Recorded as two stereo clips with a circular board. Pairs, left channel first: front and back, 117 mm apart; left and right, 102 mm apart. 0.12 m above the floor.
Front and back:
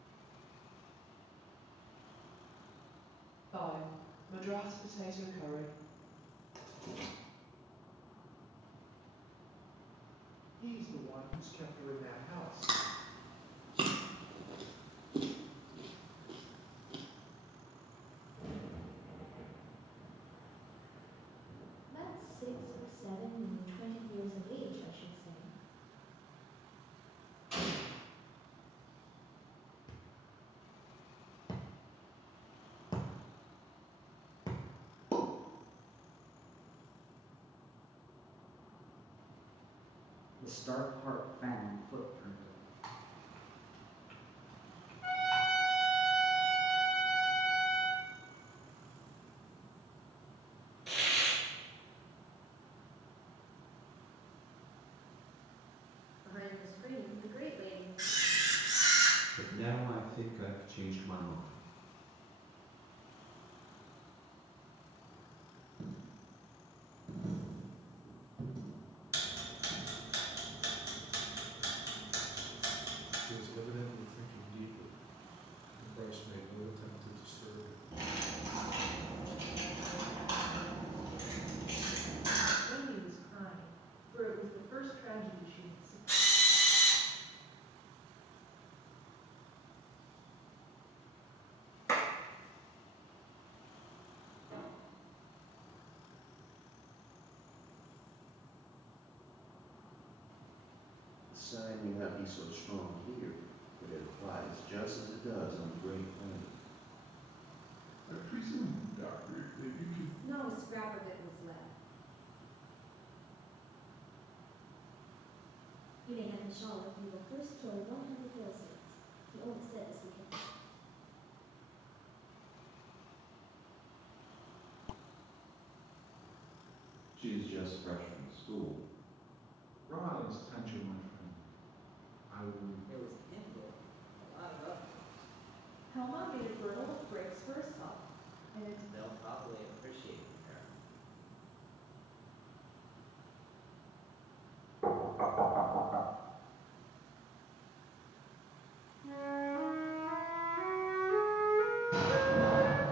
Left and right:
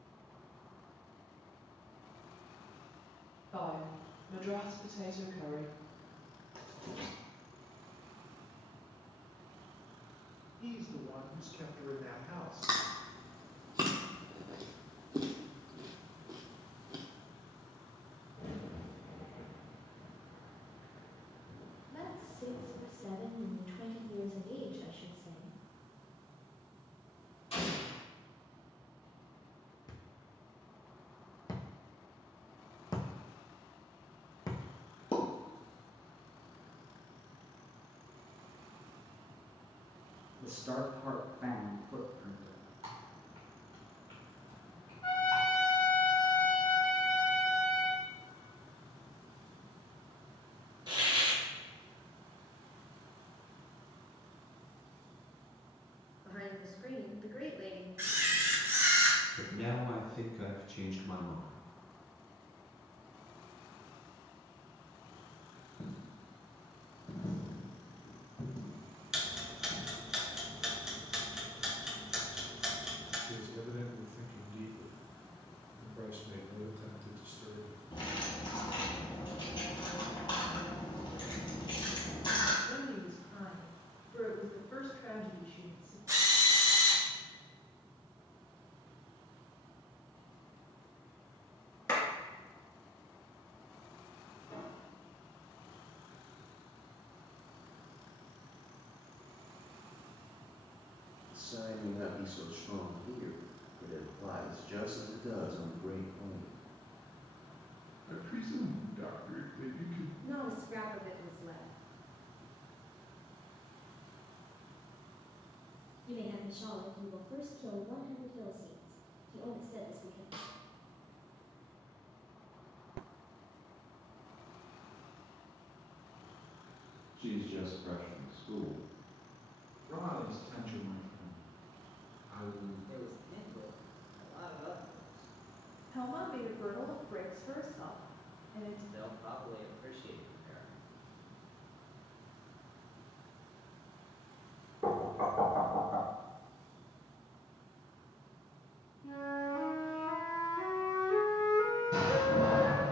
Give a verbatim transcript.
Thai, Madras potato curry. He's the one who's kept her in that house. That's six or seven and twenty years of age, I should say. The Stark-Hart found footprint. Behind the screen, the great lady. But now I think I've changed my mind. She was evidently thinking deeply, and Bryce made no attempt to disturb her. Wendy was crying, for it was the first tragedy she had seen. The sign may not be so strong here, but it applies just as it does on the Great Plain. I presume, Doctor, that you can... Not a scrap of it was left. You may have Nishala. We will first kill one hundred Philistines. He only said this because... She's just fresh from school. Rise, Tancho, my friend. I will... There was Pindor and a lot of other folks. Helma made a girdle of bricks for herself, and it... They'll probably appreciate the pair.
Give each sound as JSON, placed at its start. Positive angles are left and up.
{"t": 3.5, "sound": "a woman speaking", "azimuth_deg": 25, "distance_m": 1.8}
{"t": 6.5, "sound": "writing", "azimuth_deg": -90, "distance_m": 1.1}
{"t": 10.6, "sound": "a man speaking", "azimuth_deg": -25, "distance_m": 1.6}
{"t": 12.6, "sound": "chewing", "azimuth_deg": -140, "distance_m": 0.5}
{"t": 18.4, "sound": "a crack", "azimuth_deg": 90, "distance_m": 1.7}
{"t": 21.9, "sound": "a woman speaking", "azimuth_deg": 20, "distance_m": 1.7}
{"t": 27.5, "sound": "an explosion", "azimuth_deg": 90, "distance_m": 1.6}
{"t": 29.9, "sound": "a thud", "azimuth_deg": 45, "distance_m": 0.7}
{"t": 35.1, "sound": "a pop", "azimuth_deg": 75, "distance_m": 1.1}
{"t": 40.4, "sound": "a man speaking", "azimuth_deg": -65, "distance_m": 1.2}
{"t": 42.8, "sound": "typing on a keyboard", "azimuth_deg": -90, "distance_m": 2.0}
{"t": 45.0, "sound": "a trumpet", "azimuth_deg": 90, "distance_m": 1.2}
{"t": 50.9, "sound": "a hiss", "azimuth_deg": -90, "distance_m": 0.9}
{"t": 56.2, "sound": "a woman speaking", "azimuth_deg": 160, "distance_m": 1.1}
{"t": 58.0, "sound": "a camera shutter", "azimuth_deg": -140, "distance_m": 0.8}
{"t": 59.4, "sound": "a man speaking", "azimuth_deg": 170, "distance_m": 1.5}
{"t": 65.8, "sound": "a dropped coin", "azimuth_deg": 125, "distance_m": 1.1}
{"t": 69.1, "sound": "ticking", "azimuth_deg": -165, "distance_m": 1.2}
{"t": 73.3, "sound": "a man speaking", "azimuth_deg": -115, "distance_m": 1.3}
{"t": 77.9, "sound": "cutlery clinking", "azimuth_deg": 120, "distance_m": 1.4}
{"t": 82.7, "sound": "a woman speaking", "azimuth_deg": 130, "distance_m": 1.4}
{"t": 86.1, "sound": "a drill", "azimuth_deg": -55, "distance_m": 1.2}
{"t": 91.9, "sound": "a clap", "azimuth_deg": 50, "distance_m": 1.3}
{"t": 94.5, "sound": "a piano", "azimuth_deg": 115, "distance_m": 1.4}
{"t": 101.3, "sound": "a man speaking", "azimuth_deg": -45, "distance_m": 1.6}
{"t": 108.1, "sound": "a man speaking", "azimuth_deg": 25, "distance_m": 1.9}
{"t": 110.2, "sound": "a woman speaking", "azimuth_deg": -135, "distance_m": 1.3}
{"t": 116.1, "sound": "a woman speaking", "azimuth_deg": -120, "distance_m": 1.1}
{"t": 120.3, "sound": "a snare drum", "azimuth_deg": -95, "distance_m": 0.6}
{"t": 127.2, "sound": "a man speaking", "azimuth_deg": -70, "distance_m": 1.8}
{"t": 129.9, "sound": "a man speaking", "azimuth_deg": -100, "distance_m": 1.6}
{"t": 132.9, "sound": "a man speaking", "azimuth_deg": -115, "distance_m": 1.3}
{"t": 135.9, "sound": "a woman speaking", "azimuth_deg": 30, "distance_m": 1.4}
{"t": 138.9, "sound": "a man speaking", "azimuth_deg": -125, "distance_m": 1.2}
{"t": 144.8, "sound": "knocking", "azimuth_deg": -90, "distance_m": 1.6}
{"t": 149.0, "sound": "a flute", "azimuth_deg": 80, "distance_m": 0.6}
{"t": 151.9, "sound": "a door slam", "azimuth_deg": -115, "distance_m": 1.7}